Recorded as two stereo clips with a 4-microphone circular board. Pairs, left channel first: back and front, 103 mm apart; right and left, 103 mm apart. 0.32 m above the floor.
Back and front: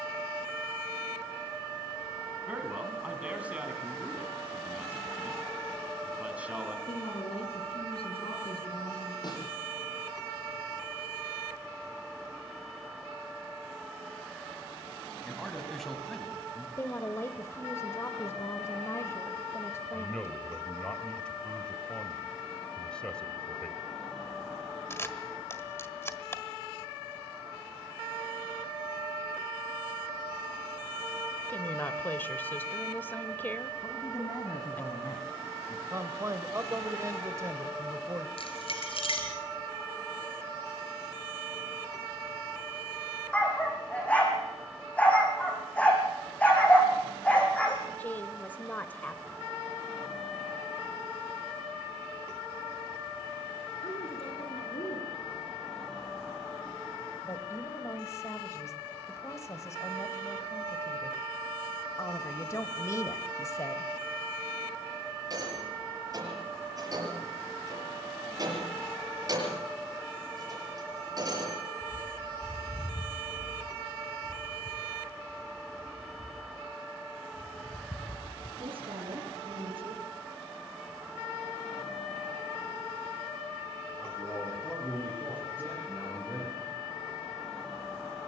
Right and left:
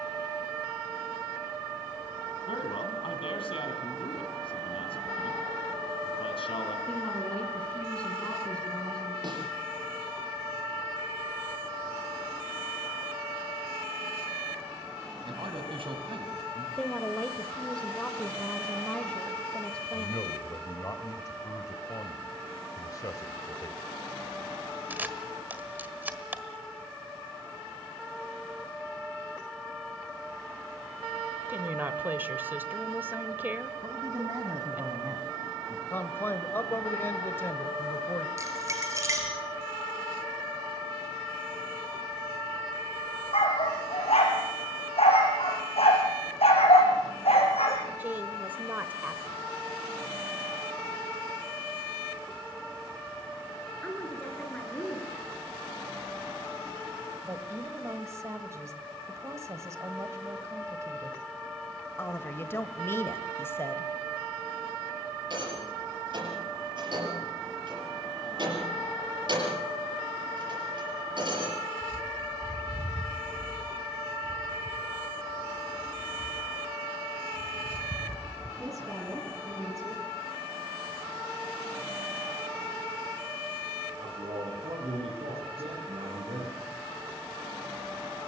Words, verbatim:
Very well. I dare say I can do it, if you ask me. But shall I? They are away to finish and also blind. An art of Isoplani. They want a light to fuse and drop these bombs on Nigel, the next planet. I know that I do not need to prove upon you the necessity for haste. Can you not place your sister in the same care? What would be the manners of going now? Tom climbed up over the end of the tender and reported. Jane was not happy. I'm going to decorate my room. But even among savages, the processes are much more complicated. Oliver, you don't mean it, he said. Yes, Father, I answered. After all, the cargo we thought dead now be ready.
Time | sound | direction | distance
2.5 | a man speaking | 75° right | 3.5 m
6.9 | a woman speaking | 170° right | 4.5 m
9.2 | a snare drum | 135° left | 7 m
15.2 | a man speaking | 90° left | 2.5 m
16.8 | a woman speaking | 160° right | 1.0 m
19.9 | a man speaking | 105° right | 1.2 m
24.9 | a camera shutter | 145° left | 1.4 m
31.5 | a woman speaking | 135° left | 0.9 m
33.8 | a man speaking | 135° left | 2 m
35.9 | a man speaking | 40° right | 1.0 m
38.4 | keys jangling | 150° left | 3.5 m
43.3 | a dog barking | 105° right | 4 m
47.9 | a woman speaking | 130° left | 0.9 m
53.8 | a woman speaking | 170° right | 5.5 m
57.2 | a woman speaking | 135° left | 1.5 m
62.0 | a woman speaking | 140° right | 1.1 m
65.3 | a rattle | 50° left | 5 m
71.8 | a bird | 150° right | 2 m
78.6 | a woman speaking | 30° left | 6 m
84.0 | a man speaking | 110° left | 9 m